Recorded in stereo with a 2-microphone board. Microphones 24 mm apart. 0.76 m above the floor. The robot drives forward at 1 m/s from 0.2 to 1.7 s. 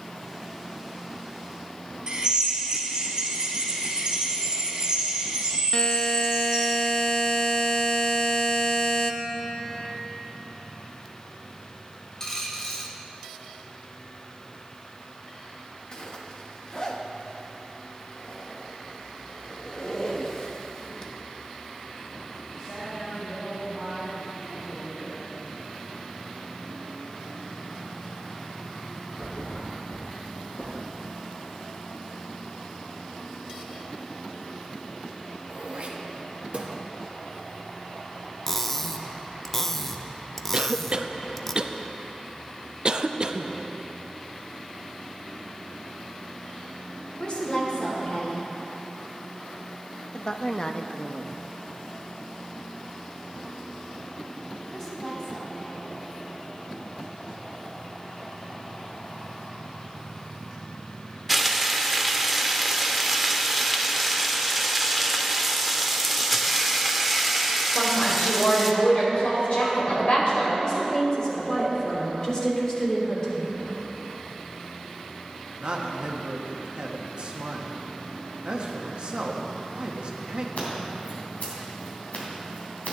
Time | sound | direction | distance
2.1 | a drill | 40° right (ahead or behind) | 2.5 m
5.7 | a buzzer | 30° left (ahead or behind) | 0.6 m
12.2 | a dropped coin | 15° left (ahead or behind) | 1.4 m
15.9 | a zipper | 35° left (ahead or behind) | 0.9 m
22.5 | a woman speaking | 35° left (ahead or behind) | 3.5 m
29.2 | a thud | 70° left (ahead or behind) | 3 m
35.5 | throat clearing | 50° right (ahead or behind) | 1.0 m
38.5 | cutlery clinking | 10° left (ahead or behind) | 0.5 m
40.5 | a cough | 35° right (ahead or behind) | 0.5 m
47.2 | a woman speaking | 45° left (ahead or behind) | 3.5 m
50.1 | a woman speaking | 35° left (ahead or behind) | 0.5 m
54.7 | a woman speaking | 20° left (ahead or behind) | 2.5 m
61.3 | frying | centre (ahead or behind) | 0.8 m
67.7 | a woman speaking | 70° left (ahead or behind) | 2.5 m
70.6 | a woman speaking | 30° left (ahead or behind) | 3.5 m
75.6 | a man speaking | 40° right (ahead or behind) | 1.2 m
80.6 | scissors | 75° left (ahead or behind) | 3 m